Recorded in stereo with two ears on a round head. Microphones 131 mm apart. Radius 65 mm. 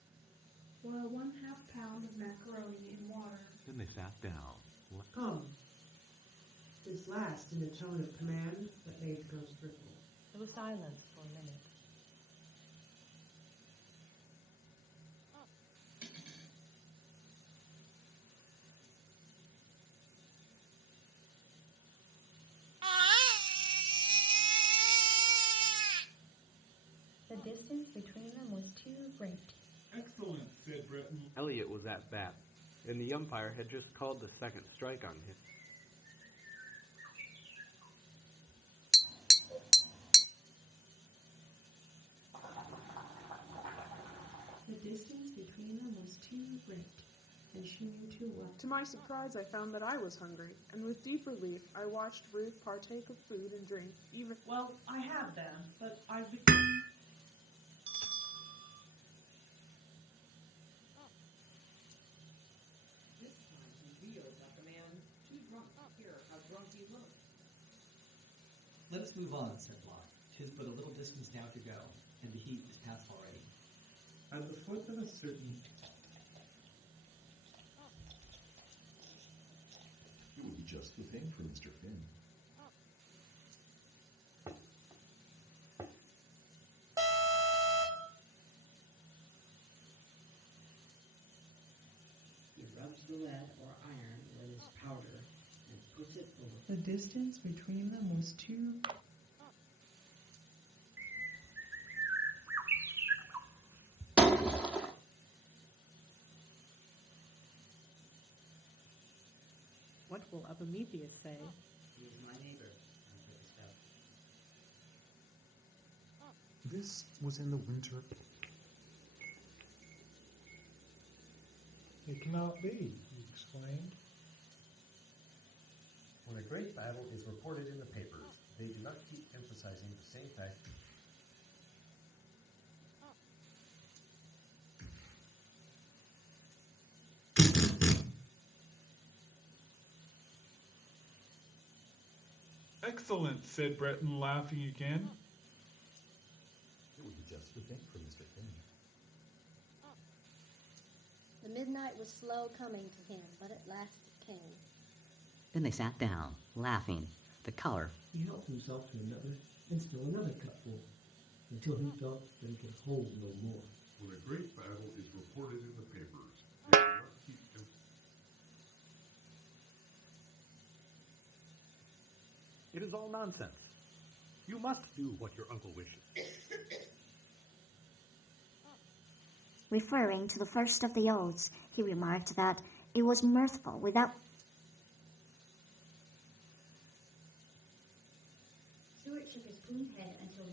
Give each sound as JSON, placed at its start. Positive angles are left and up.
{"t": 0.8, "sound": "a woman speaking", "side_deg": -35, "distance_m": 7.5}
{"t": 3.7, "sound": "a man speaking", "side_deg": 10, "distance_m": 1.0}
{"t": 5.1, "sound": "a woman speaking", "side_deg": -15, "distance_m": 5.0}
{"t": 10.3, "sound": "a woman speaking", "side_deg": -10, "distance_m": 2.0}
{"t": 16.0, "sound": "cutlery clinking", "side_deg": -10, "distance_m": 4.5}
{"t": 22.8, "sound": "a baby crying", "side_deg": -35, "distance_m": 0.7}
{"t": 27.3, "sound": "a woman speaking", "side_deg": 5, "distance_m": 2.5}
{"t": 29.9, "sound": "a man speaking", "side_deg": -20, "distance_m": 6.0}
{"t": 31.4, "sound": "a man speaking", "side_deg": 10, "distance_m": 1.0}
{"t": 35.4, "sound": "a bird", "side_deg": -30, "distance_m": 7.5}
{"t": 38.9, "sound": "tapping", "side_deg": 5, "distance_m": 0.7}
{"t": 42.3, "sound": "boiling", "side_deg": -40, "distance_m": 5.5}
{"t": 44.7, "sound": "a woman speaking", "side_deg": -65, "distance_m": 4.5}
{"t": 48.6, "sound": "a woman speaking", "side_deg": 25, "distance_m": 0.8}
{"t": 54.5, "sound": "a woman speaking", "side_deg": -45, "distance_m": 4.5}
{"t": 56.5, "sound": "hammering", "side_deg": -70, "distance_m": 2.5}
{"t": 57.9, "sound": "a bell", "side_deg": -45, "distance_m": 1.0}
{"t": 63.2, "sound": "a woman speaking", "side_deg": -40, "distance_m": 7.0}
{"t": 68.9, "sound": "a man speaking", "side_deg": -45, "distance_m": 4.0}
{"t": 74.3, "sound": "a man speaking", "side_deg": -25, "distance_m": 9.0}
{"t": 75.6, "sound": "chewing", "side_deg": -45, "distance_m": 3.5}
{"t": 80.4, "sound": "a man speaking", "side_deg": -55, "distance_m": 3.5}
{"t": 84.5, "sound": "dishes clattering", "side_deg": -20, "distance_m": 1.8}
{"t": 87.0, "sound": "an alarm", "side_deg": -20, "distance_m": 5.0}
{"t": 92.6, "sound": "a man speaking", "side_deg": -35, "distance_m": 10.0}
{"t": 96.7, "sound": "a woman speaking", "side_deg": -60, "distance_m": 2.5}
{"t": 98.8, "sound": "a splash", "side_deg": -30, "distance_m": 0.8}
{"t": 101.0, "sound": "a bird", "side_deg": -15, "distance_m": 0.9}
{"t": 104.2, "sound": "breaking glass", "side_deg": -10, "distance_m": 2.5}
{"t": 110.1, "sound": "a woman speaking", "side_deg": 10, "distance_m": 0.8}
{"t": 112.0, "sound": "a man speaking", "side_deg": -55, "distance_m": 6.0}
{"t": 116.6, "sound": "a man speaking", "side_deg": -25, "distance_m": 1.3}
{"t": 118.1, "sound": "a microwave", "side_deg": -55, "distance_m": 1.0}
{"t": 122.1, "sound": "a man speaking", "side_deg": 50, "distance_m": 1.9}
{"t": 126.3, "sound": "a man speaking", "side_deg": 25, "distance_m": 2.5}
{"t": 130.6, "sound": "a gunshot", "side_deg": -25, "distance_m": 7.5}
{"t": 137.4, "sound": "a drill", "side_deg": 5, "distance_m": 3.0}
{"t": 142.8, "sound": "a man speaking", "side_deg": 5, "distance_m": 2.0}
{"t": 147.0, "sound": "a man speaking", "side_deg": 15, "distance_m": 2.0}
{"t": 151.4, "sound": "a woman speaking", "side_deg": -30, "distance_m": 1.0}
{"t": 155.5, "sound": "a man speaking", "side_deg": 5, "distance_m": 0.7}
{"t": 158.1, "sound": "a man speaking", "side_deg": -45, "distance_m": 4.0}
{"t": 164.0, "sound": "a man speaking", "side_deg": -35, "distance_m": 4.0}
{"t": 166.7, "sound": "a snare drum", "side_deg": -55, "distance_m": 0.6}
{"t": 172.7, "sound": "a man speaking", "side_deg": -15, "distance_m": 0.8}
{"t": 176.2, "sound": "a cough", "side_deg": -50, "distance_m": 9.0}
{"t": 179.7, "sound": "a woman speaking", "side_deg": 20, "distance_m": 0.7}
{"t": 189.0, "sound": "a woman speaking", "side_deg": -25, "distance_m": 7.5}